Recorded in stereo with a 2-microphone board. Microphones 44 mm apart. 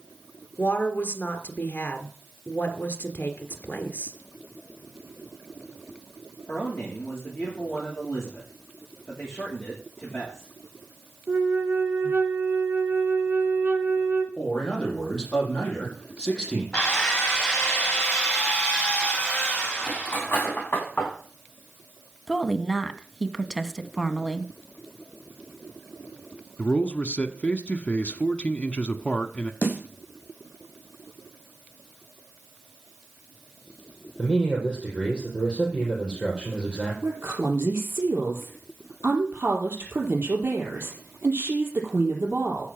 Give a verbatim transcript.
Water was not to be had. What was to take its place? Her own name was the beautiful one of Elizabeth, but they shortened it to Beth. Or in other words, of Niter, sixteen. Surely not, he protested formally. The rolls were set face to face, fourteen inches apart, in a... The meaning of this degree is that the recipient of instruction is exactly... We're clumsy seals, unpolished provincial bears, and she's the queen of the ball.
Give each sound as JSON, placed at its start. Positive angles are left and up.
{"t": 0.6, "sound": "a woman speaking", "side_deg": 40, "distance_m": 2.5}
{"t": 6.5, "sound": "a man speaking", "side_deg": 20, "distance_m": 8.5}
{"t": 11.3, "sound": "a flute", "side_deg": -45, "distance_m": 1.9}
{"t": 14.4, "sound": "a man speaking", "side_deg": 20, "distance_m": 7.0}
{"t": 16.7, "sound": "a drill", "side_deg": 15, "distance_m": 8.5}
{"t": 19.8, "sound": "cutlery clinking", "side_deg": 45, "distance_m": 8.0}
{"t": 22.3, "sound": "a woman speaking", "side_deg": 5, "distance_m": 1.1}
{"t": 26.6, "sound": "a man speaking", "side_deg": 30, "distance_m": 1.1}
{"t": 29.6, "sound": "a snare drum", "side_deg": 45, "distance_m": 7.5}
{"t": 34.2, "sound": "a man speaking", "side_deg": -20, "distance_m": 5.0}
{"t": 37.0, "sound": "a woman speaking", "side_deg": -55, "distance_m": 4.0}